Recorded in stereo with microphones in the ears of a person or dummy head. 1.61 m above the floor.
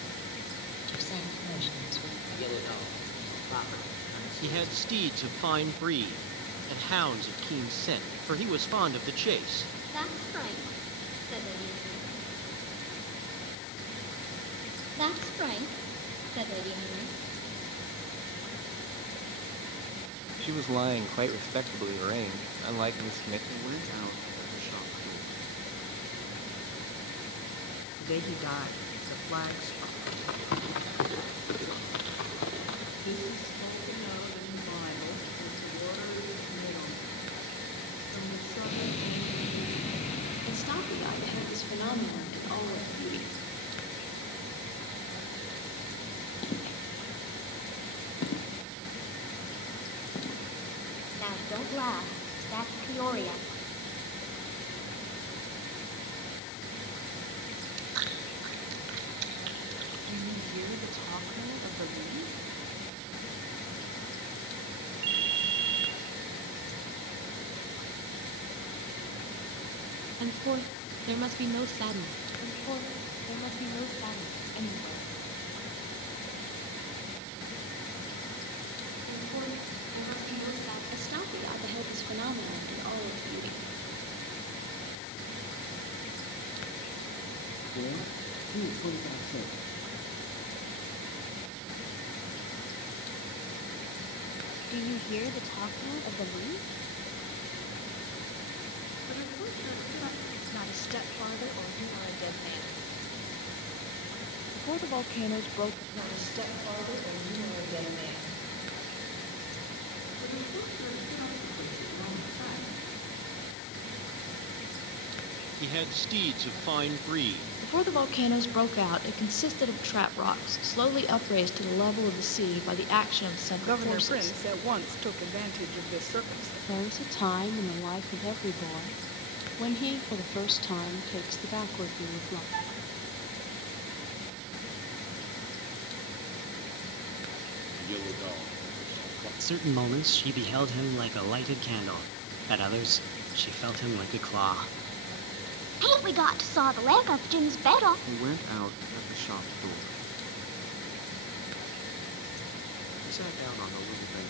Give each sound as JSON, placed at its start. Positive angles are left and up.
{"t": 0.9, "sound": "a woman speaking", "side_deg": 30, "distance_m": 5.5}
{"t": 2.3, "sound": "a man speaking", "side_deg": 55, "distance_m": 5.5}
{"t": 4.4, "sound": "a man speaking", "side_deg": -65, "distance_m": 0.8}
{"t": 9.9, "sound": "a woman speaking", "side_deg": -5, "distance_m": 5.5}
{"t": 15.0, "sound": "a woman speaking", "side_deg": -35, "distance_m": 3.5}
{"t": 20.4, "sound": "a man speaking", "side_deg": -30, "distance_m": 0.7}
{"t": 23.5, "sound": "a man speaking", "side_deg": -45, "distance_m": 2.0}
{"t": 28.0, "sound": "a woman speaking", "side_deg": 80, "distance_m": 2.0}
{"t": 29.8, "sound": "footsteps", "side_deg": 65, "distance_m": 8.0}
{"t": 33.0, "sound": "a woman speaking", "side_deg": 75, "distance_m": 3.5}
{"t": 38.6, "sound": "an explosion", "side_deg": 35, "distance_m": 4.0}
{"t": 40.5, "sound": "a woman speaking", "side_deg": 55, "distance_m": 5.5}
{"t": 46.4, "sound": "footsteps", "side_deg": 35, "distance_m": 3.0}
{"t": 51.1, "sound": "a woman speaking", "side_deg": 15, "distance_m": 4.0}
{"t": 57.5, "sound": "chewing", "side_deg": -75, "distance_m": 3.5}
{"t": 60.1, "sound": "a woman speaking", "side_deg": -70, "distance_m": 2.5}
{"t": 65.0, "sound": "a ringtone", "side_deg": -65, "distance_m": 5.0}
{"t": 70.2, "sound": "a woman speaking", "side_deg": -55, "distance_m": 1.3}
{"t": 72.4, "sound": "a woman speaking", "side_deg": 35, "distance_m": 3.0}
{"t": 79.1, "sound": "a woman speaking", "side_deg": -90, "distance_m": 6.0}
{"t": 80.9, "sound": "a woman speaking", "side_deg": -55, "distance_m": 4.0}
{"t": 87.8, "sound": "a man speaking", "side_deg": 50, "distance_m": 2.5}
{"t": 94.7, "sound": "a woman speaking", "side_deg": 40, "distance_m": 0.8}
{"t": 99.1, "sound": "a woman speaking", "side_deg": 65, "distance_m": 6.0}
{"t": 100.5, "sound": "a woman speaking", "side_deg": 60, "distance_m": 2.5}
{"t": 104.5, "sound": "a woman speaking", "side_deg": 40, "distance_m": 0.5}
{"t": 105.9, "sound": "a woman speaking", "side_deg": -30, "distance_m": 7.5}
{"t": 110.2, "sound": "a woman speaking", "side_deg": 85, "distance_m": 5.5}
{"t": 115.6, "sound": "a man speaking", "side_deg": -50, "distance_m": 0.5}
{"t": 117.6, "sound": "a woman speaking", "side_deg": 70, "distance_m": 1.7}
{"t": 123.6, "sound": "a woman speaking", "side_deg": -40, "distance_m": 1.2}
{"t": 126.7, "sound": "a woman speaking", "side_deg": 25, "distance_m": 1.5}
{"t": 132.5, "sound": "a flute", "side_deg": -65, "distance_m": 0.8}
{"t": 137.8, "sound": "a man speaking", "side_deg": -15, "distance_m": 4.5}
{"t": 139.4, "sound": "a man speaking", "side_deg": -75, "distance_m": 1.0}
{"t": 145.8, "sound": "a woman speaking", "side_deg": -70, "distance_m": 0.9}
{"t": 148.1, "sound": "a man speaking", "side_deg": -65, "distance_m": 0.7}
{"t": 153.1, "sound": "a man speaking", "side_deg": 85, "distance_m": 1.4}